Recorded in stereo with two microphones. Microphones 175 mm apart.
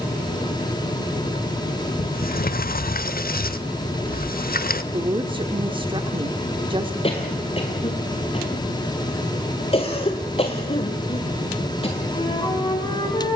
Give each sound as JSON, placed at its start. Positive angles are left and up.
{"t": 2.0, "sound": "a sliding door", "side_deg": 65, "distance_m": 0.7}
{"t": 4.9, "sound": "a woman speaking", "side_deg": -30, "distance_m": 1.3}
{"t": 7.0, "sound": "a cough", "side_deg": 35, "distance_m": 1.8}
{"t": 12.2, "sound": "a flute", "side_deg": 30, "distance_m": 5.5}